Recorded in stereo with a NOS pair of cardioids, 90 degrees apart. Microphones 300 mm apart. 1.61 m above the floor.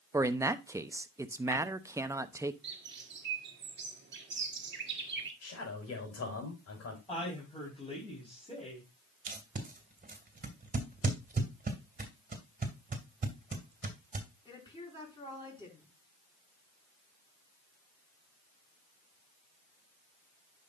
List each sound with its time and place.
0.1 s a man speaking: 10° right, 0.7 m
2.6 s a bird: 40° right, 1.7 m
5.4 s a man speaking: 55° left, 5.5 m
7.1 s a woman speaking: 15° left, 4.5 m
9.3 s tape being pulled: 25° right, 2.5 m
14.4 s a woman speaking: 15° left, 6.5 m